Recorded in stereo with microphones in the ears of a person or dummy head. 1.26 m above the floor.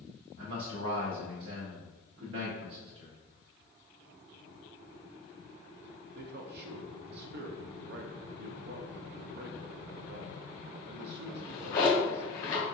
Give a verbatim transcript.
I must arise and examine. Good night, my sister. They felt sure that the spirit of the right had brought them to the right at all, and as soon as he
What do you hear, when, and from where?
0.4 s a man speaking: 75° right (ahead or behind), 1.6 m
6.2 s a man speaking: 55° right (ahead or behind), 0.5 m
11.3 s a drawer: 25° left (ahead or behind), 1.5 m